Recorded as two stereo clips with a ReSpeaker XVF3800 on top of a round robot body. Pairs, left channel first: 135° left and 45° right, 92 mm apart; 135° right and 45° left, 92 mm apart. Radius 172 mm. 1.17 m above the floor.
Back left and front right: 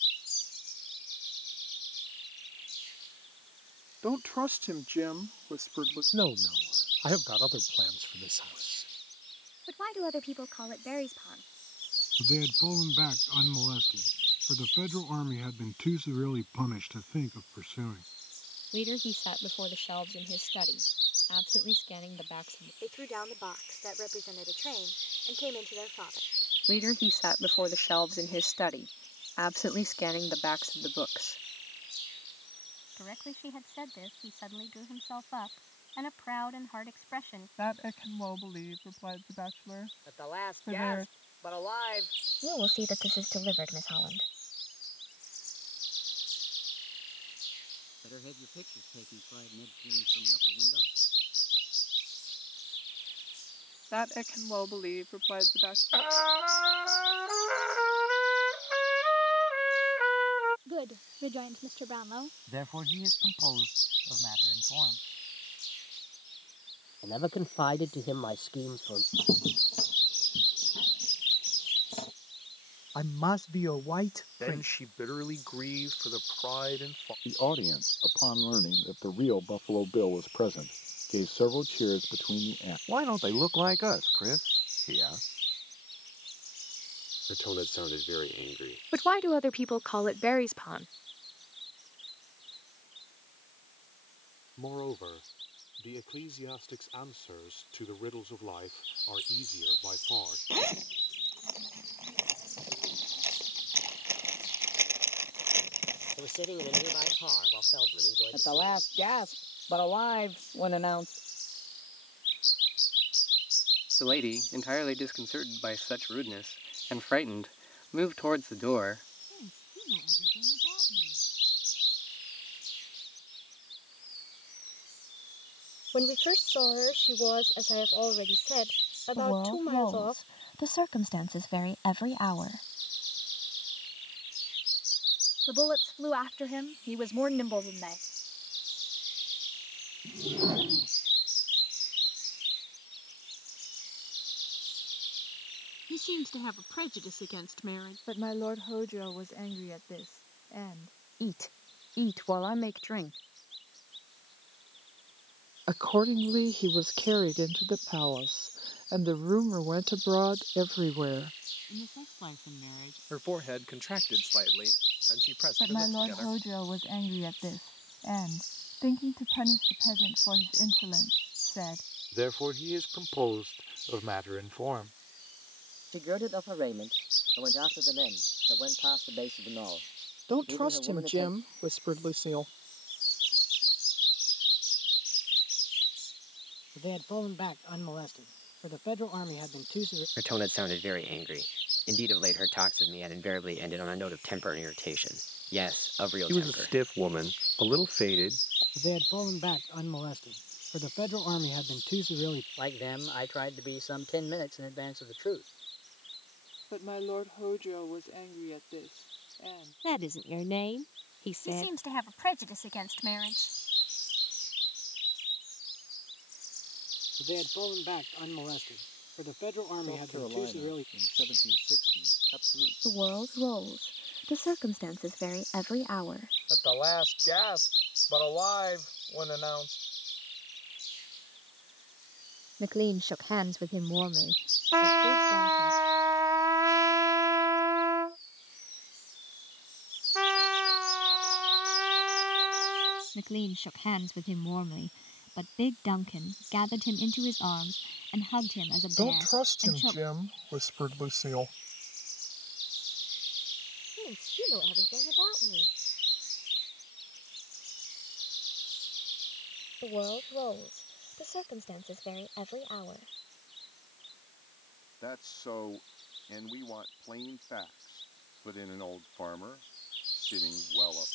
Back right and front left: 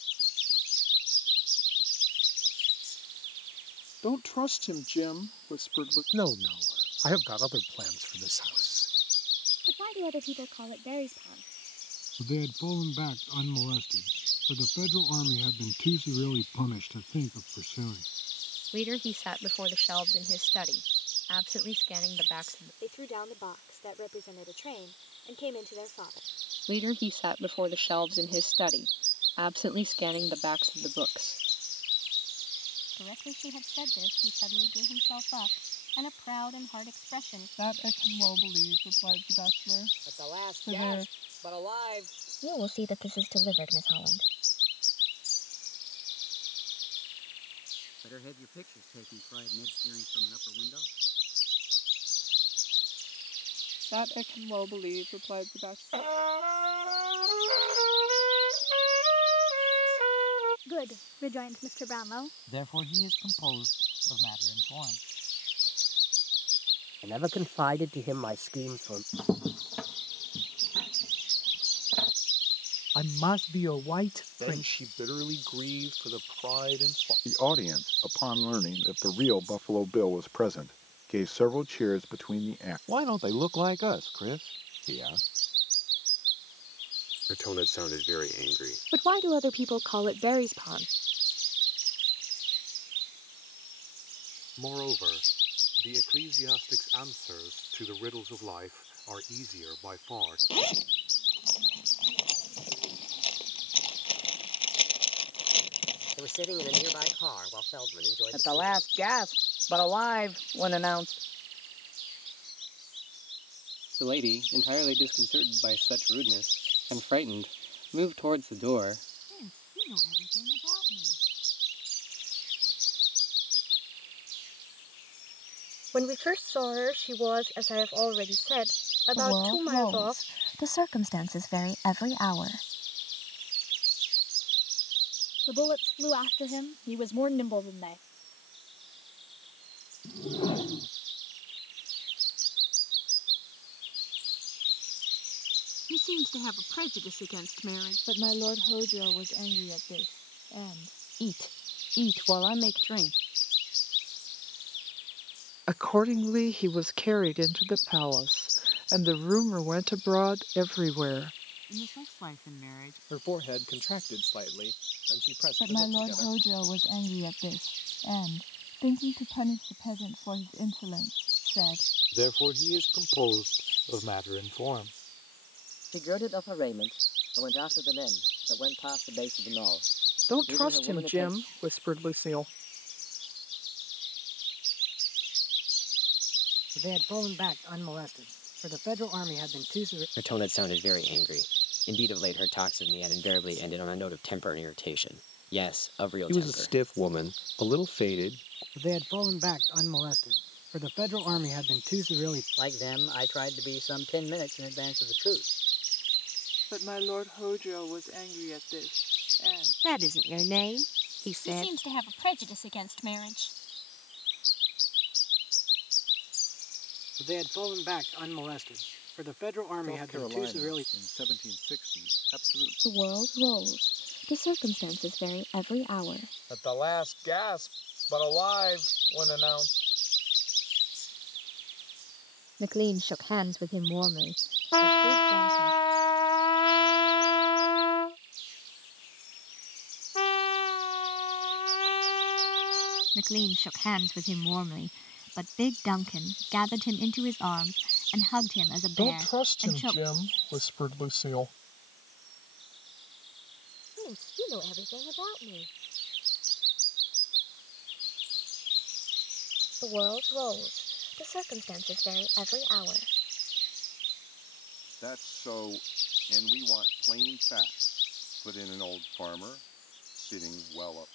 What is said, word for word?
Don't trust him, Jim, whispered Luke. No, no. I have got other plans for this house. But why do other people call it Barry's Pond? They had fallen back unmolested, for the Federal Army had been too severely punished to think of pursuing. Later he sat before the shelves in his study, absently scanning the backs of the... They threw down the box that represented a train and came into their father. Later he sat before the shelves in his study, absently scanning the backs of the books. Directly she had said this, he suddenly drew himself up, and a proud and hard expression. That I can well believe, replied the bachelor. At the last gasp, but alive. You will see that this is delivered, Miss Holland. Better have your pictures taken, cried Ned, peering from an upper window. That I can well believe, replied the bachelor. Good, rejoined Mister Brownlow. Therefore he is composed of matter and form. I never confided to him my schemes for... I must be your white prince. Then she bitterly grieved for the pride and... The audience, upon learning that the real Buffalo Bill was present, gave several cheers between the acts. Why don't they look like us, Chris? He asked. Her tone had sounded very angry. But why do other people call it Barry's Pond? Moreover, the ecclesiastic's answers to the riddles of life are easier by far. They were sitting in a nearby car while Feldman enjoyed... At the, the last gasp, but alive, one announced. The lady, entirely disconcerted by such rudeness, and frightened, moved towards the door. Prince, you know everything about me. When we first saw her, she was, as I have already said, about two miles off. The circumstances vary every hour. The bullets flew after him. He was more nimble than they. He seems to have a prejudice against marriage. But my Lord Hojo was angry at this, and... Eat. Eat while I make drink. Accordingly, he was carried into the palace, and the rumor went abroad everywhere. In the sex life in marriage... Her forehead contracted slightly, and she pressed her lips together. But my Lord Hojo was angry at this, and, thinking to punish the peasant for his insolence, said... Therefore he is composed of matter and form. She girded up her raiment, and went after the men that went past the base of the knoll. Don't trust him, Jim, whispered Lucille. But they had fallen back unmolested, for the Federal Army had been too severe. Her tone had sounded very angry. Indeed, of late, her talks with me had invariably ended on a note of temper and irritation. Yes, of real temper. She was a stiff woman, a little faded. But they had fallen back unmolested, for the Federal Army had been too severely... Like them, I tried to be some ten minutes in advance of the truth. But my Lord Hojo was angry at this, and... That isn't your name, he said. He seems to have a prejudice against marriage. But they had fallen back unmolested, for the Federal Army South had Carolina, been too severely... in seventeen sixty, absolute... The world rolls. The circumstances vary every hour. At the last gasp, but alive, one announced. McLean shook hands with him warmly. McLean shook hands with him warmly, but Big Duncan gathered him into his arms and hugged him as a bear. Don't trust him, until... Jim, whispered Lucille. Prince, you know everything about me. The world rolls. The circumstances vary every hour. That's so, and we want plain facts, put in an old farmer, sitting well up.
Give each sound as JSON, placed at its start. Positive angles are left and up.
{"t": 4.0, "sound": "a woman speaking", "azimuth_deg": -120}
{"t": 6.1, "sound": "a man speaking", "azimuth_deg": -10}
{"t": 9.7, "sound": "a woman speaking", "azimuth_deg": 50}
{"t": 12.2, "sound": "a man speaking", "azimuth_deg": -130}
{"t": 18.7, "sound": "a woman speaking", "azimuth_deg": 125}
{"t": 22.8, "sound": "a woman speaking", "azimuth_deg": -140}
{"t": 26.7, "sound": "a woman speaking", "azimuth_deg": 75}
{"t": 33.0, "sound": "a woman speaking", "azimuth_deg": -155}
{"t": 37.6, "sound": "a woman speaking", "azimuth_deg": -155}
{"t": 40.1, "sound": "a woman speaking", "azimuth_deg": 65}
{"t": 42.4, "sound": "a woman speaking", "azimuth_deg": -135}
{"t": 48.0, "sound": "a man speaking", "azimuth_deg": 165}
{"t": 53.9, "sound": "a woman speaking", "azimuth_deg": 55}
{"t": 55.9, "sound": "a trumpet", "azimuth_deg": 40}
{"t": 60.7, "sound": "a woman speaking", "azimuth_deg": -75}
{"t": 62.5, "sound": "a man speaking", "azimuth_deg": -110}
{"t": 67.0, "sound": "a man speaking", "azimuth_deg": 100}
{"t": 69.1, "sound": "a crack", "azimuth_deg": 135}
{"t": 73.0, "sound": "a man speaking", "azimuth_deg": -175}
{"t": 74.4, "sound": "a man speaking", "azimuth_deg": 70}
{"t": 77.2, "sound": "a man speaking", "azimuth_deg": 135}
{"t": 82.9, "sound": "a man speaking", "azimuth_deg": 10}
{"t": 87.3, "sound": "a man speaking", "azimuth_deg": 165}
{"t": 88.9, "sound": "a woman speaking", "azimuth_deg": 55}
{"t": 94.6, "sound": "a man speaking", "azimuth_deg": 110}
{"t": 100.5, "sound": "a zipper", "azimuth_deg": -110}
{"t": 106.2, "sound": "a man speaking", "azimuth_deg": 160}
{"t": 108.3, "sound": "a woman speaking", "azimuth_deg": 145}
{"t": 114.0, "sound": "a man speaking", "azimuth_deg": 55}
{"t": 119.3, "sound": "a woman speaking", "azimuth_deg": 150}
{"t": 125.9, "sound": "a woman speaking", "azimuth_deg": 115}
{"t": 129.2, "sound": "a woman speaking", "azimuth_deg": 170}
{"t": 135.5, "sound": "a woman speaking", "azimuth_deg": -140}
{"t": 140.1, "sound": "a whoosh", "azimuth_deg": -100}
{"t": 145.9, "sound": "a woman speaking", "azimuth_deg": 180}
{"t": 148.1, "sound": "a woman speaking", "azimuth_deg": -165}
{"t": 151.2, "sound": "a woman speaking", "azimuth_deg": -170}
{"t": 155.7, "sound": "a woman speaking", "azimuth_deg": -30}
{"t": 161.7, "sound": "a woman speaking", "azimuth_deg": 165}
{"t": 163.1, "sound": "a man speaking", "azimuth_deg": -135}
{"t": 165.6, "sound": "a woman speaking", "azimuth_deg": -160}
{"t": 172.1, "sound": "a man speaking", "azimuth_deg": -125}
{"t": 175.9, "sound": "a man speaking", "azimuth_deg": -95}
{"t": 180.3, "sound": "a woman speaking", "azimuth_deg": -25}
{"t": 186.8, "sound": "a man speaking", "azimuth_deg": 105}
{"t": 190.2, "sound": "a man speaking", "azimuth_deg": -120}
{"t": 196.3, "sound": "a man speaking", "azimuth_deg": -120}
{"t": 198.8, "sound": "a man speaking", "azimuth_deg": 100}
{"t": 202.6, "sound": "a man speaking", "azimuth_deg": 180}
{"t": 206.7, "sound": "a woman speaking", "azimuth_deg": 145}
{"t": 209.8, "sound": "a woman speaking", "azimuth_deg": 140}
{"t": 211.4, "sound": "a woman speaking", "azimuth_deg": -160}
{"t": 217.2, "sound": "a man speaking", "azimuth_deg": 135}
{"t": 219.8, "sound": "a man speaking", "azimuth_deg": 155}
{"t": 222.8, "sound": "a woman speaking", "azimuth_deg": -155}
{"t": 226.5, "sound": "a woman speaking", "azimuth_deg": 180}
{"t": 232.6, "sound": "a woman speaking", "azimuth_deg": 0}
{"t": 234.7, "sound": "a trumpet", "azimuth_deg": -100}
{"t": 240.2, "sound": "a trumpet", "azimuth_deg": -130}
{"t": 243.2, "sound": "a woman speaking", "azimuth_deg": 140}
{"t": 249.0, "sound": "a woman speaking", "azimuth_deg": -100}
{"t": 254.0, "sound": "a woman speaking", "azimuth_deg": 180}
{"t": 259.8, "sound": "a woman speaking", "azimuth_deg": 140}
{"t": 265.0, "sound": "a man speaking", "azimuth_deg": 180}